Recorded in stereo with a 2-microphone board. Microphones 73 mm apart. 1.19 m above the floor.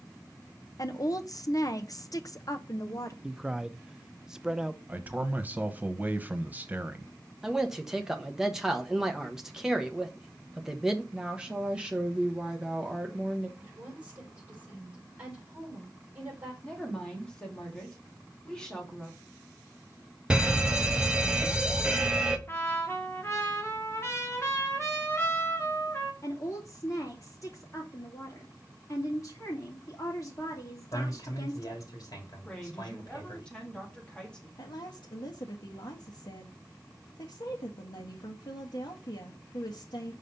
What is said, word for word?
"An old snag sticks up in the water," he cried. Spread out, I tore myself away from the staring. I went to take up my dead child in my arms to carry it with me, but they bid, "Now shall I show thee why thou art more naked." One step to descend, and home in a bath. "Never mind," said Margaret, "we shall grow." An old snag sticks up in the water, and in turning, the otter's body is dashed come against into the it. Editor's sanctum. Pray, did you ever attend Doctor Kite's? At last Elizabeth Eliza said, "They say that the lady from Philadelphia, who is staying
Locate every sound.
0.8 s a woman speaking: 55° left (ahead or behind), 0.8 m
3.2 s a man speaking: 10° right (ahead or behind), 0.5 m
4.9 s a man speaking: 25° right (ahead or behind), 1.0 m
7.4 s a man speaking: 5° right (ahead or behind), 1.1 m
11.1 s a woman speaking: 15° right (ahead or behind), 1.4 m
13.6 s a woman speaking: 20° right (ahead or behind), 4.5 m
16.6 s a woman speaking: 10° left (ahead or behind), 2.5 m
20.3 s a fire alarm: 15° right (ahead or behind), 0.9 m
22.5 s a trumpet: 35° left (ahead or behind), 2 m
26.2 s a woman speaking: 50° left (ahead or behind), 2.5 m
30.9 s a man speaking: 60° left (ahead or behind), 3 m
32.5 s a woman speaking: 10° left (ahead or behind), 2 m
34.6 s a woman speaking: 85° left, 1.1 m